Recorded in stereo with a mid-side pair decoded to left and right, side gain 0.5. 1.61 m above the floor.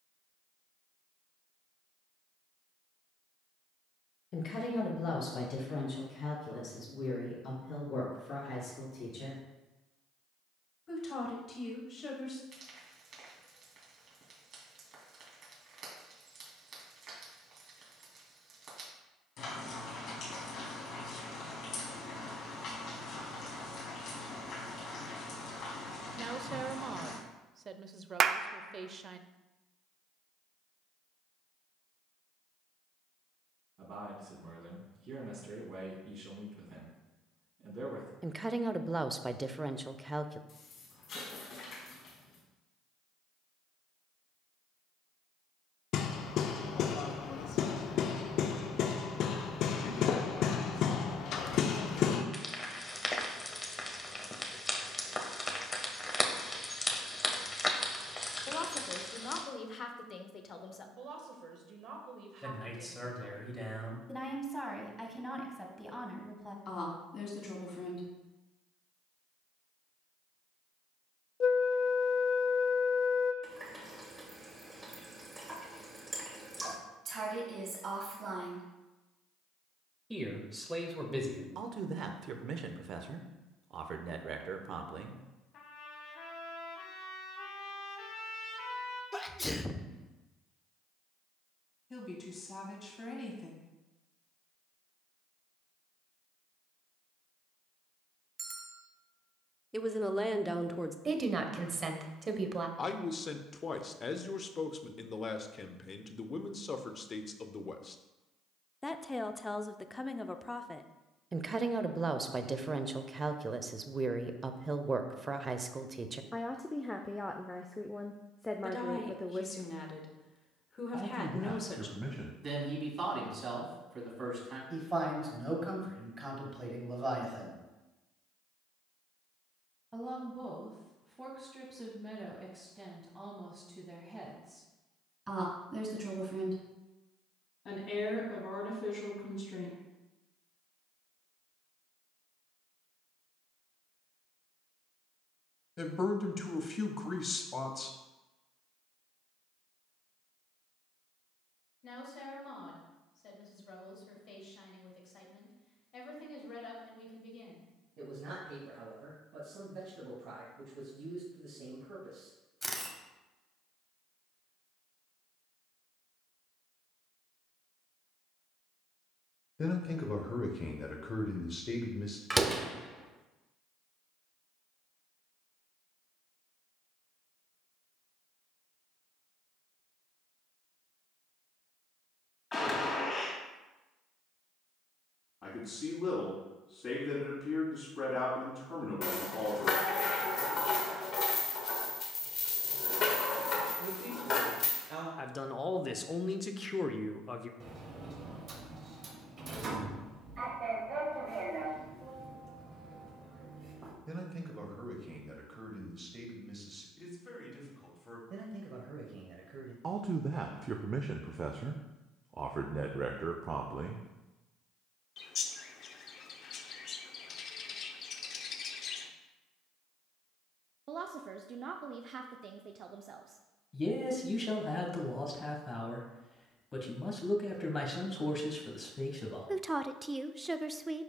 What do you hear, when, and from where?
4.3 s a woman speaking: 50° left, 1.0 m; by 9.4 s 65° left, 5 m
10.9 s a woman speaking: 45° left, 1.4 m
12.5 s frying: 55° right, 2.5 m
19.4 s frying: 70° left, 3 m
26.2 s a woman speaking: 40° right, 0.7 m
28.2 s a clap: 55° right, 0.6 m
33.8 s a man speaking: 65° right, 3.5 m
38.2 s a woman speaking: 15° right, 0.6 m
40.5 s an explosion: 65° left, 3.5 m
45.9 s hammering: 70° left, 0.6 m
52.3 s frying: 15° left, 1.3 m
58.5 s a woman speaking: 45° left, 1.1 m
61.0 s a woman speaking: 70° right, 1.5 m
62.4 s a man speaking: 5° left, 2.5 m
64.1 s a woman speaking: straight ahead, 1.7 m
66.7 s a woman speaking: 50° left, 3 m
71.4 s a flute: 50° left, 0.6 m
73.4 s a running tap: 15° right, 2.5 m
77.0 s a woman speaking: 50° right, 3 m
80.1 s a man speaking: 5° right, 1.6 m
81.5 s a man speaking: 60° right, 0.9 m
85.5 s a trumpet: 65° left, 1.6 m
89.1 s a sneeze: 10° left, 0.8 m
91.9 s a woman speaking: 25° left, 2 m
98.4 s a bell: 40° right, 1.1 m
99.7 s a woman speaking: 5° right, 0.7 m
101.0 s a woman speaking: 35° right, 1.1 m
102.8 s a man speaking: 35° left, 0.8 m
108.8 s a woman speaking: 15° left, 0.5 m
111.3 s a woman speaking: 30° right, 0.7 m
116.3 s a woman speaking: 15° left, 0.5 m
118.6 s a woman speaking: 40° left, 1.4 m
120.9 s a man speaking: 10° right, 1.3 m
122.4 s a man speaking: 40° right, 3 m
124.7 s a man speaking: 25° right, 3 m
129.9 s a woman speaking: 15° right, 1.5 m
135.3 s a woman speaking: 25° right, 3 m
137.7 s a woman speaking: 60° left, 2.5 m
145.8 s a woman speaking: 35° left, 1.3 m
151.8 s a woman speaking: 60° left, 2.5 m
158.0 s a man speaking: 70° right, 2.0 m
162.6 s a camera shutter: 5° left, 1.3 m
169.6 s a man speaking: 35° left, 1.0 m
172.3 s a door slam: 15° right, 1.2 m
182.5 s a gunshot: 35° left, 2.5 m
185.4 s a man speaking: 45° left, 3 m
189.0 s a rattle: 55° left, 1.6 m
193.8 s a woman speaking: 65° right, 1.2 m
195.2 s a man speaking: 30° left, 0.7 m
197.6 s a sliding door: 50° right, 2 m
204.1 s a man speaking: 25° right, 2 m
207.0 s a man speaking: 25° left, 2.5 m
208.3 s a man speaking: 60° right, 1.1 m
209.8 s a man speaking: 40° right, 0.6 m
215.2 s a bird: 55° left, 0.7 m
220.9 s a woman speaking: 55° right, 0.5 m
223.7 s a man speaking: 30° left, 1.3 m
229.5 s a woman speaking: 15° right, 0.5 m